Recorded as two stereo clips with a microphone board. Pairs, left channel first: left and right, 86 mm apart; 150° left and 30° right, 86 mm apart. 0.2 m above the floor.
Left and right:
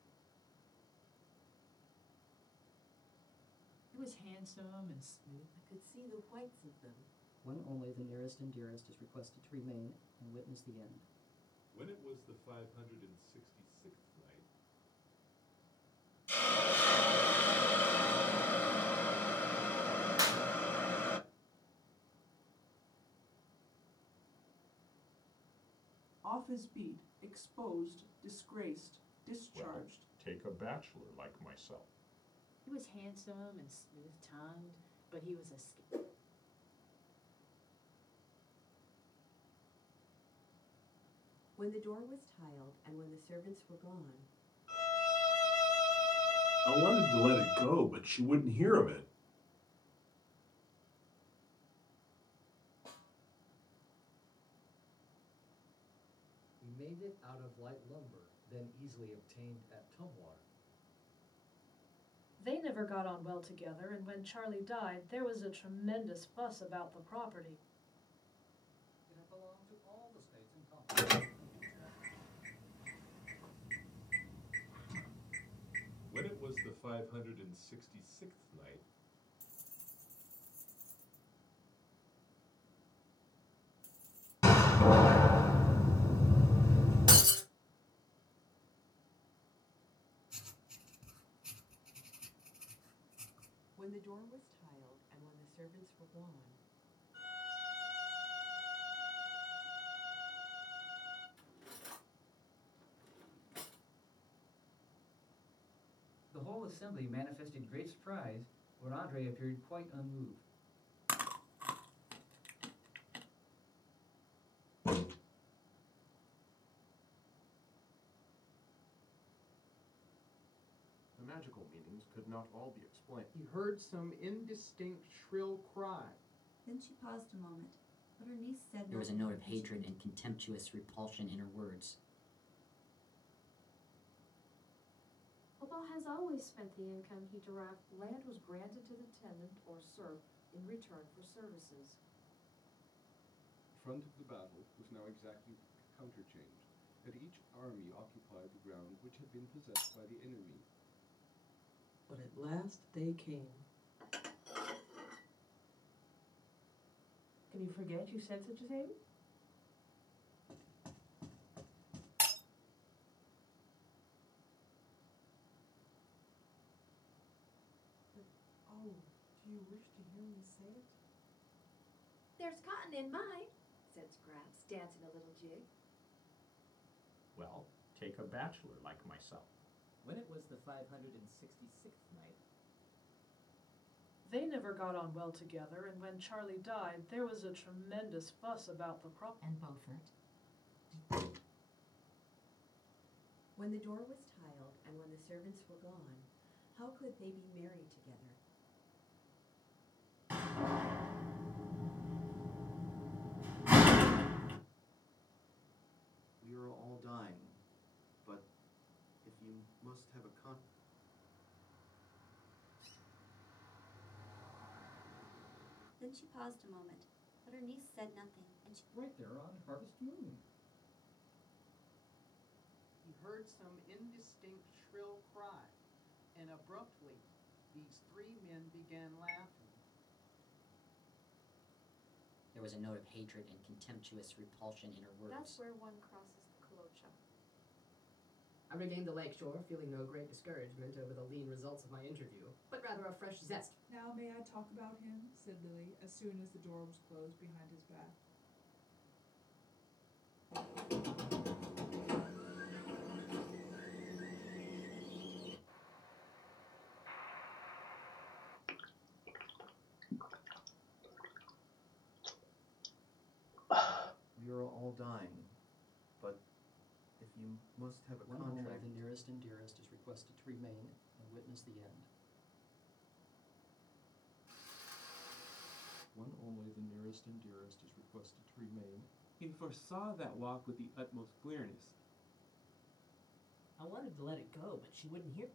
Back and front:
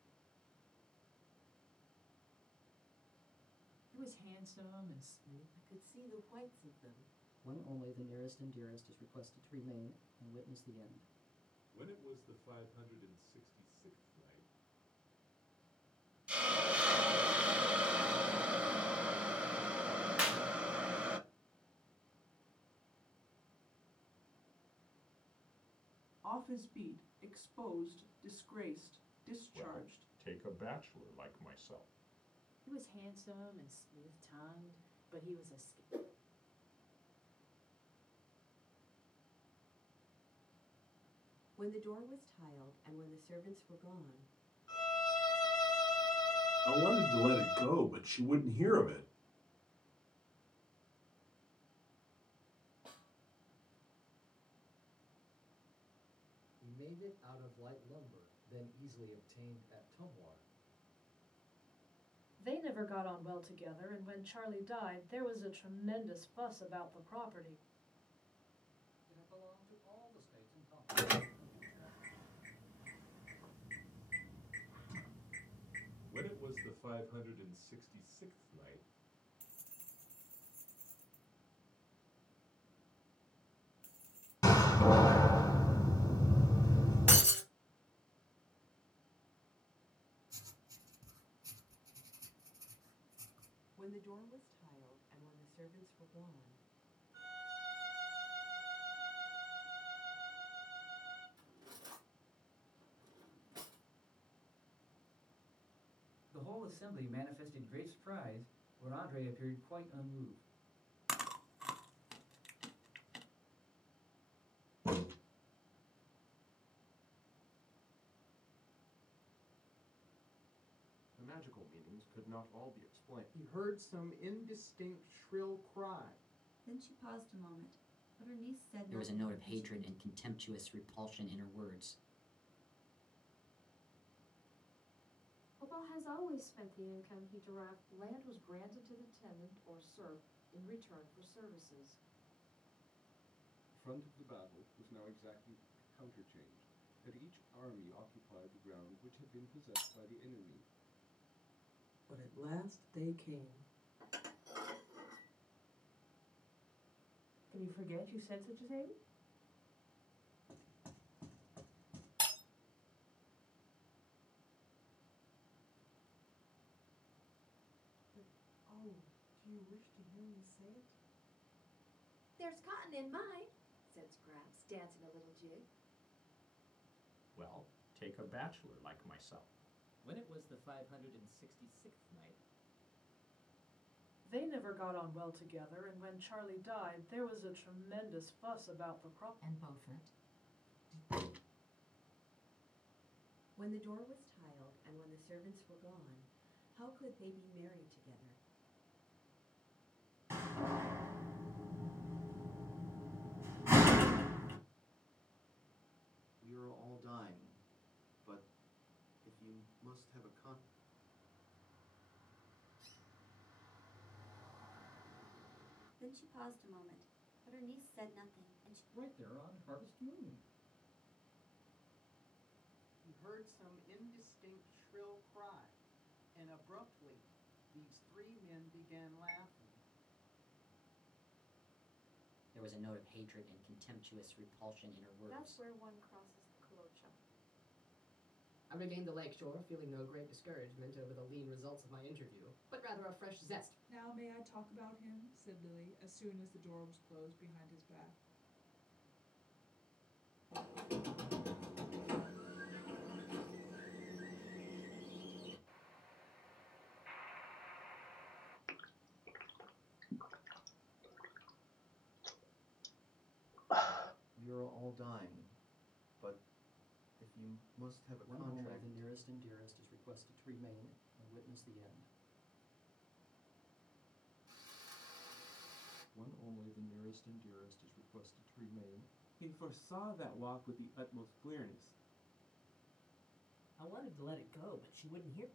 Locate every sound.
3.9 s a woman speaking: 5° right, 1.8 m; by 5.5 s straight ahead, 2.5 m
5.5 s a woman speaking: 70° right, 1.0 m
7.4 s a man speaking: 100° left, 1.4 m
11.7 s a man speaking: 25° right, 1.6 m
16.3 s a hiss: 40° left, 0.6 m
20.2 s a clap: 100° right, 1.3 m
26.2 s a woman speaking: 95° right, 1.7 m
29.5 s a man speaking: 155° right, 1.0 m
32.7 s a woman speaking: 10° left, 2.0 m
35.9 s a whoosh: 35° left, 1.1 m
41.6 s a woman speaking: 75° left, 1.7 m
44.7 s a violin: 115° left, 1.2 m
46.6 s a man speaking: 30° right, 1.9 m
52.9 s a snare drum: 45° left, 1.8 m
56.6 s a man speaking: 10° right, 2 m
62.4 s a woman speaking: 20° left, 1.0 m
69.1 s a man speaking: 40° left, 2.5 m
70.9 s an alarm: 5° left, 2.5 m
76.1 s a man speaking: 5° right, 1.6 m
79.4 s keys jangling: 105° right, 1.4 m
84.4 s a door slam: 120° left, 1.2 m
87.1 s breaking glass: 95° right, 1.2 m
90.3 s writing: 10° right, 0.9 m
93.8 s a woman speaking: 155° right, 1.2 m
97.1 s a violin: 55° right, 1.9 m
101.4 s cutlery clinking: 5° right, 1.8 m
106.3 s a man speaking: 20° left, 2.5 m
111.1 s chewing: 105° right, 0.6 m
114.8 s a crack: 30° left, 1.0 m
121.2 s a man speaking: 100° left, 1.2 m
123.3 s a woman speaking: 35° right, 1.5 m
126.7 s a woman speaking: 45° left, 2 m
128.9 s a man speaking: 75° left, 1.1 m
135.6 s a woman speaking: 115° left, 1.6 m
137.9 s a woman speaking: 40° left, 1.7 m
143.7 s a man speaking: 110° left, 1.6 m
149.8 s breaking glass: 50° left, 1.1 m
152.1 s a woman speaking: 20° right, 1.9 m
154.0 s dishes clattering: 10° right, 1.7 m
157.5 s a woman speaking: 45° right, 1.7 m
160.5 s knocking: 45° right, 1.3 m
162.2 s breaking glass: 25° right, 2.5 m
168.1 s a woman speaking: 65° right, 1.7 m
172.4 s a woman speaking: 25° left, 2 m
177.4 s a man speaking: 115° right, 1.0 m
180.0 s a man speaking: 115° right, 1.4 m
184.2 s a woman speaking: 15° right, 1.1 m
189.4 s a woman speaking: 145° right, 1.2 m
191.1 s a crack: 85° right, 0.5 m
193.6 s a woman speaking: 35° left, 2.5 m
200.3 s a door slam: 45° right, 1.2 m
206.4 s a man speaking: 30° left, 2.0 m
210.7 s a bird: 45° right, 2 m
216.0 s a woman speaking: 20° right, 1.1 m
218.9 s a man speaking: 45° left, 2 m
223.0 s a woman speaking: 35° right, 1.0 m
229.3 s a chime: straight ahead, 0.6 m
232.5 s a man speaking: 15° left, 1.2 m
235.3 s a woman speaking: 5° right, 1.1 m
238.7 s a man speaking: 30° right, 2.5 m
243.9 s a woman speaking: 110° right, 1.8 m
250.5 s a squeak: 30° left, 1.3 m
255.7 s an explosion: 55° left, 1.0 m
258.7 s a gasp: 105° left, 0.6 m
264.4 s a man speaking: 35° right, 2.5 m
268.3 s a man speaking: 15° right, 1.2 m
274.5 s sawing: 35° right, 1.9 m
276.1 s a man speaking: 155° right, 1.1 m
279.4 s a man speaking: 155° left, 1.1 m
283.8 s a man speaking: 115° left, 1.8 m